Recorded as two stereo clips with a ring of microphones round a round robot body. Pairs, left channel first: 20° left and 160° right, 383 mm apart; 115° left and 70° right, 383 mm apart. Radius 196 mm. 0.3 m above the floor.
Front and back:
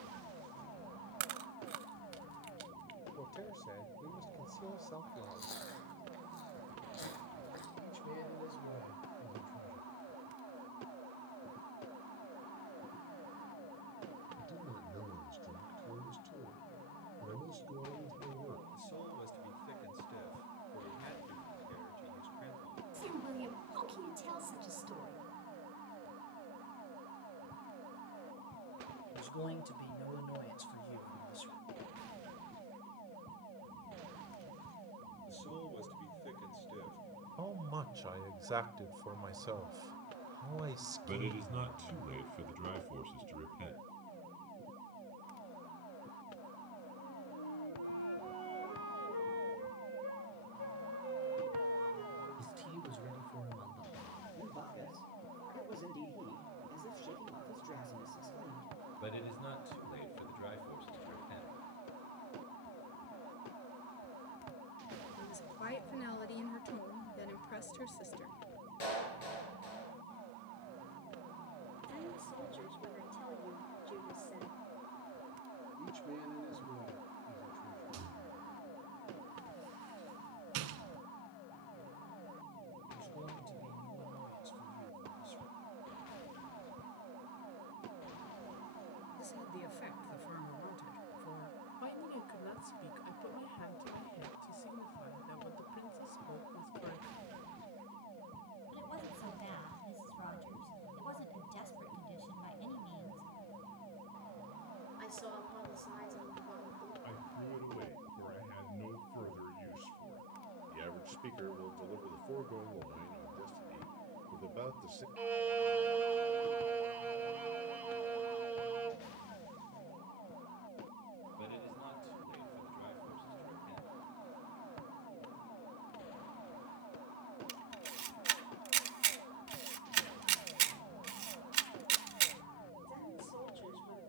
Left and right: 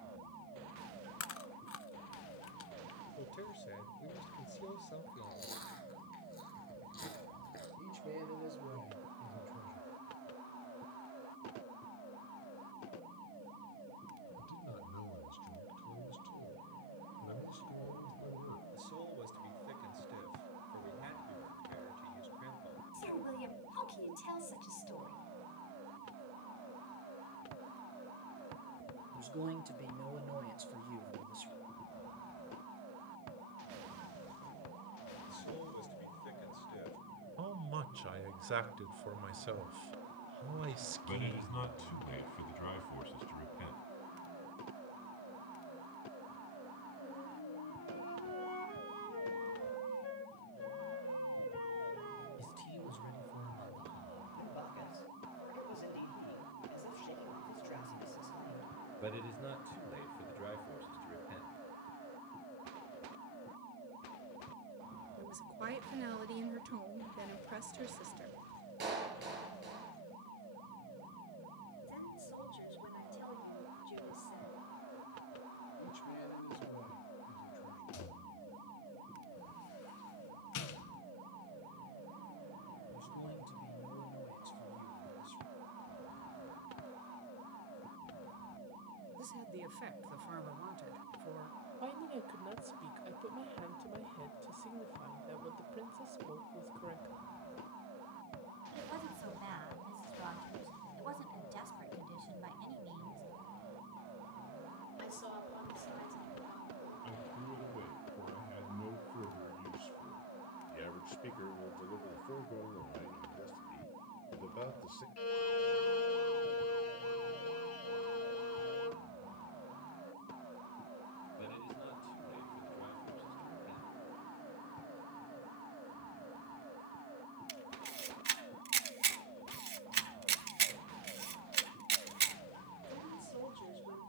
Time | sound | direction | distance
1.2 | chewing | 170° left | 0.8 m
3.2 | a man speaking | 95° left | 1.2 m
5.1 | chewing | 45° left | 6 m
7.8 | a man speaking | straight ahead | 7 m
14.4 | a man speaking | 120° left | 3 m
18.7 | a man speaking | 25° right | 3.5 m
22.9 | a woman speaking | 125° left | 3.5 m
29.1 | a man speaking | straight ahead | 4 m
35.3 | a man speaking | 95° left | 5 m
37.4 | a man speaking | 85° right | 1.2 m
41.0 | a man speaking | 135° left | 3.5 m
47.0 | a flute | 55° left | 10 m
52.4 | a man speaking | 115° left | 4 m
54.4 | a man speaking | 105° left | 6 m
59.0 | a man speaking | 15° left | 5 m
65.2 | a woman speaking | 25° right | 1.2 m
68.8 | a clap | straight ahead | 8.5 m
71.9 | a woman speaking | 110° left | 4.5 m
75.8 | a man speaking | 110° left | 3.5 m
77.9 | a rattle | 160° left | 0.7 m
82.9 | a man speaking | 70° left | 4.5 m
89.2 | a woman speaking | 25° right | 1.2 m
91.8 | a woman speaking | straight ahead | 1.6 m
98.7 | a woman speaking | 50° right | 3.5 m
105.0 | a woman speaking | 110° left | 5.5 m
107.0 | a man speaking | 10° left | 3.5 m
110.7 | a man speaking | 155° left | 1.2 m
115.2 | a violin | 120° left | 1.7 m
121.4 | a man speaking | 65° left | 8.5 m
127.5 | a camera shutter | 125° right | 1.8 m
132.9 | a woman speaking | 60° left | 10 m